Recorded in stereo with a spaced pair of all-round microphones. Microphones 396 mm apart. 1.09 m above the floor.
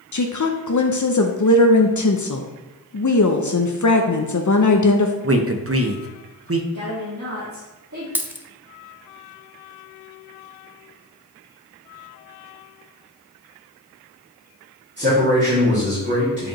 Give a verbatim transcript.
She caught glimpses of glitter and tinsel, wheels and fragments of unidentified... We could breathe. We... Gathering knots. They... Separation was as great to him.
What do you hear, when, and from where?
0.1 s a woman speaking: 50° left (ahead or behind), 0.6 m
5.2 s a man speaking: 35° right (ahead or behind), 0.7 m
6.7 s a woman speaking: 45° right (ahead or behind), 1.7 m
8.2 s a dropped coin: 5° right (ahead or behind), 0.5 m
15.0 s a man speaking: 25° right (ahead or behind), 2.0 m